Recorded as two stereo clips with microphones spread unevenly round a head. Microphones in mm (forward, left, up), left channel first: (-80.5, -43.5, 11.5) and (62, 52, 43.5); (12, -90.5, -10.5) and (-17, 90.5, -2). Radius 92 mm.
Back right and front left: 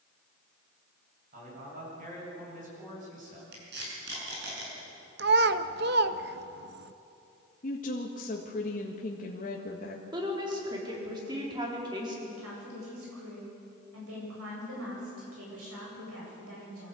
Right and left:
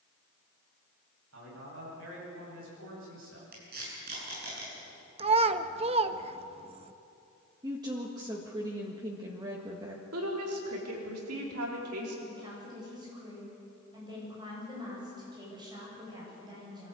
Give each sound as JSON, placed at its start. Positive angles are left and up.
{"t": 1.3, "sound": "a man speaking", "azimuth_deg": 80, "distance_m": 8.5}
{"t": 3.5, "sound": "tape being pulled", "azimuth_deg": 60, "distance_m": 7.0}
{"t": 5.2, "sound": "a child speaking", "azimuth_deg": 45, "distance_m": 1.0}
{"t": 7.6, "sound": "a woman speaking", "azimuth_deg": 170, "distance_m": 1.7}
{"t": 10.1, "sound": "a woman speaking", "azimuth_deg": 100, "distance_m": 4.0}
{"t": 12.3, "sound": "a woman speaking", "azimuth_deg": 30, "distance_m": 9.0}